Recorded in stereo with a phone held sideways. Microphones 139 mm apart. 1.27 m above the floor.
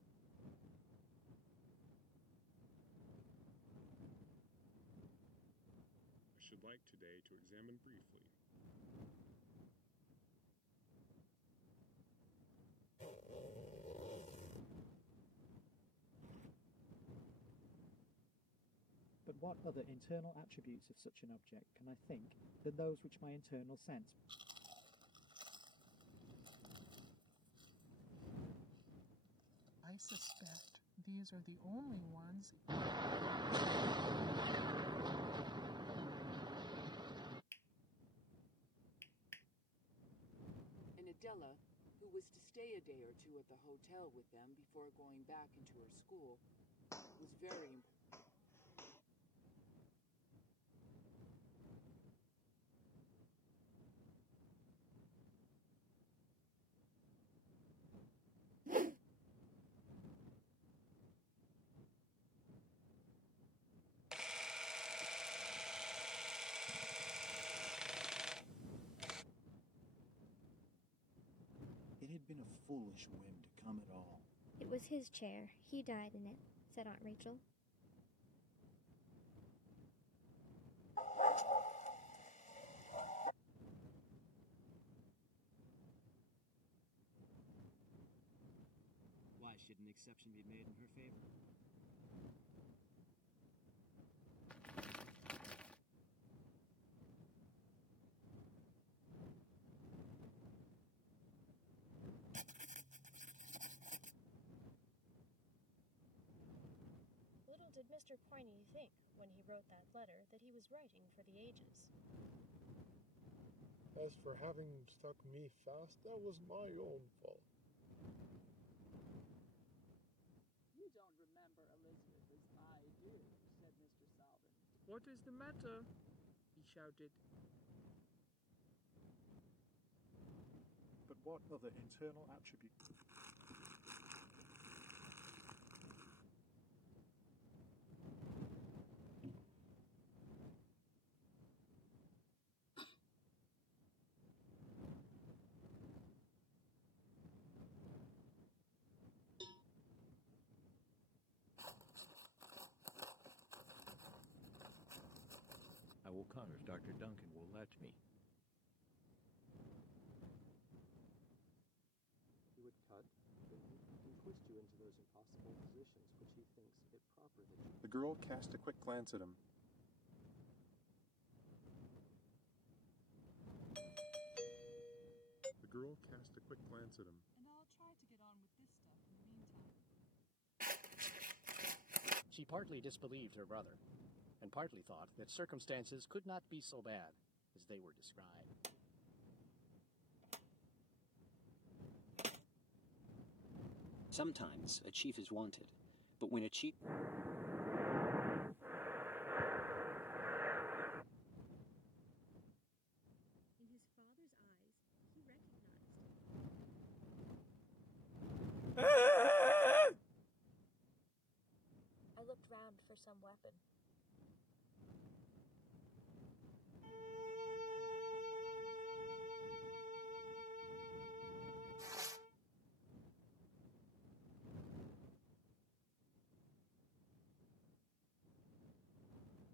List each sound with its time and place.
6.3 s a man speaking: 80° right
13.0 s a zipper: 65° left (ahead or behind)
16.2 s keys jangling: 60° right (ahead or behind)
19.3 s a man speaking: 80° left
24.3 s chewing: 35° right (ahead or behind)
29.8 s a woman speaking: 25° right (ahead or behind)
32.7 s an explosion: 30° right (ahead or behind)
37.5 s cutlery clinking: 15° left (ahead or behind)
41.0 s a woman speaking: 80° left
46.9 s footsteps: 20° left (ahead or behind); by 49.0 s 15° left (ahead or behind)
58.7 s a whoosh: 75° right (ahead or behind)
64.1 s a camera shutter: 5° right (ahead or behind)
72.0 s a man speaking: 60° right (ahead or behind)
74.6 s a woman speaking: 70° left (ahead or behind)
81.0 s a dog barking: 65° left (ahead or behind)
89.4 s a man speaking: 75° right (ahead or behind)
94.5 s crumpling: 10° left (ahead or behind)
102.3 s writing: 65° right (ahead or behind)
107.5 s a woman speaking: 60° right (ahead or behind)
114.0 s a man speaking: 60° right (ahead or behind)
120.7 s a woman speaking: 35° left (ahead or behind)
124.9 s a woman speaking: centre (ahead or behind)
131.1 s a man speaking: 20° right (ahead or behind)
132.8 s crumpling: 20° right (ahead or behind)
139.2 s a cupboard door: 55° right (ahead or behind)
142.8 s a cough: 40° left (ahead or behind)
149.4 s a cowbell: 35° right (ahead or behind)
151.6 s scissors: 20° right (ahead or behind)
156.0 s a man speaking: 10° right (ahead or behind)
162.6 s a man speaking: 35° right (ahead or behind)
167.8 s a man speaking: 35° right (ahead or behind)
173.8 s a doorbell: 10° left (ahead or behind)
175.6 s a man speaking: 30° left (ahead or behind)
177.3 s a woman speaking: 50° left (ahead or behind)
180.6 s scissors: 85° right
182.3 s a man speaking: 35° right (ahead or behind)
188.6 s a drawer: 55° right (ahead or behind)
194.1 s a man speaking: 50° left (ahead or behind)
196.8 s breathing: 15° right (ahead or behind)
203.6 s a woman speaking: 85° right
208.8 s a scream: 15° left (ahead or behind)
212.2 s a woman speaking: 35° left (ahead or behind)
216.8 s a violin: 70° right (ahead or behind)
221.8 s tearing paper: 25° right (ahead or behind)